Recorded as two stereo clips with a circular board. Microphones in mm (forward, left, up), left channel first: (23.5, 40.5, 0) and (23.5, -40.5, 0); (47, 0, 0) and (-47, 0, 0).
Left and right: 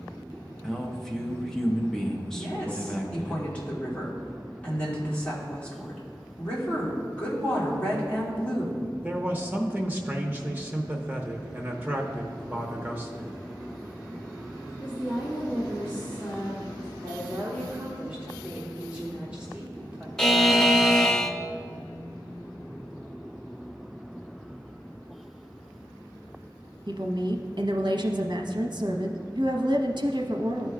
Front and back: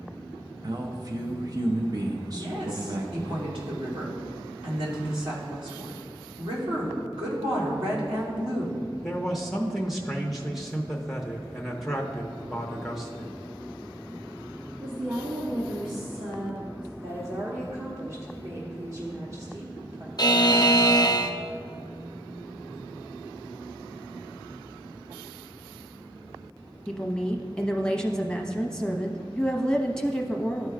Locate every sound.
0.6 s a man speaking: 170° left, 0.7 m
2.4 s a woman speaking: 160° left, 2 m
9.0 s a man speaking: 90° right, 0.7 m
14.8 s a woman speaking: 145° left, 1.4 m
17.0 s a woman speaking: 155° right, 1.0 m
20.2 s a buzzer: 5° left, 0.5 m
26.9 s a woman speaking: 80° right, 0.8 m